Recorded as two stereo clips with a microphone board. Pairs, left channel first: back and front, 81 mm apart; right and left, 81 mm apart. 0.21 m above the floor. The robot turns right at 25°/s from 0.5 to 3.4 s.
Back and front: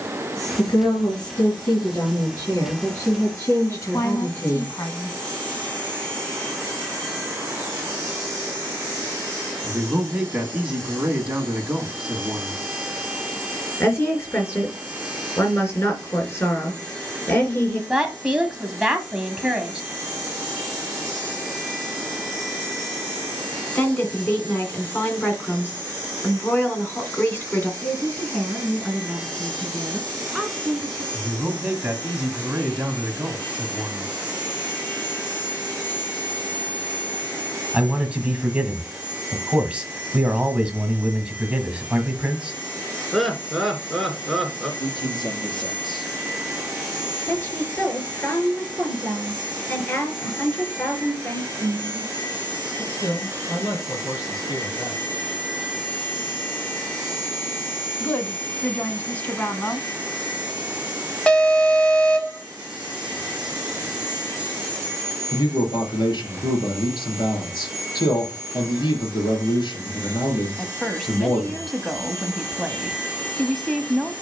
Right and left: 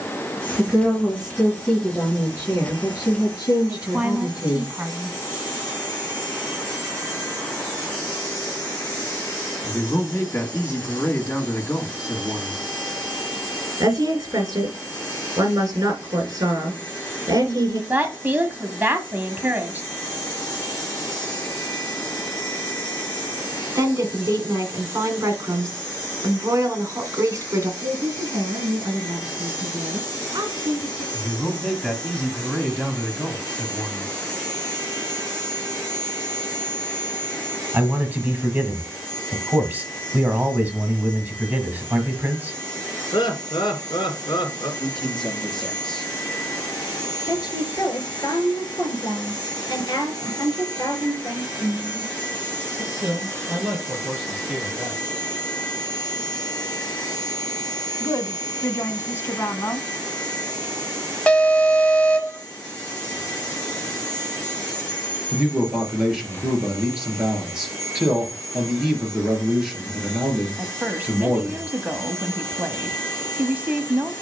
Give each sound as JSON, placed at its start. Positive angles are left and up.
{"t": 0.6, "sound": "a woman speaking", "azimuth_deg": 170, "distance_m": 3.0}
{"t": 3.7, "sound": "a woman speaking", "azimuth_deg": 160, "distance_m": 1.3}
{"t": 9.6, "sound": "a man speaking", "azimuth_deg": -70, "distance_m": 2.0}
{"t": 13.8, "sound": "a woman speaking", "azimuth_deg": 125, "distance_m": 2.5}
{"t": 17.9, "sound": "a woman speaking", "azimuth_deg": 70, "distance_m": 1.1}
{"t": 23.8, "sound": "a woman speaking", "azimuth_deg": 125, "distance_m": 2.5}
{"t": 27.8, "sound": "a woman speaking", "azimuth_deg": 95, "distance_m": 2.0}
{"t": 31.1, "sound": "a man speaking", "azimuth_deg": -35, "distance_m": 1.5}
{"t": 37.7, "sound": "a man speaking", "azimuth_deg": 55, "distance_m": 1.6}
{"t": 43.1, "sound": "laughter", "azimuth_deg": -85, "distance_m": 2.0}
{"t": 44.8, "sound": "a man speaking", "azimuth_deg": -175, "distance_m": 4.0}
{"t": 47.3, "sound": "a woman speaking", "azimuth_deg": -120, "distance_m": 3.5}
{"t": 52.8, "sound": "a man speaking", "azimuth_deg": 165, "distance_m": 4.0}
{"t": 58.0, "sound": "a woman speaking", "azimuth_deg": -120, "distance_m": 1.2}
{"t": 61.3, "sound": "an alarm", "azimuth_deg": -130, "distance_m": 0.9}
{"t": 65.3, "sound": "a man speaking", "azimuth_deg": 175, "distance_m": 3.5}
{"t": 70.6, "sound": "a woman speaking", "azimuth_deg": 90, "distance_m": 1.0}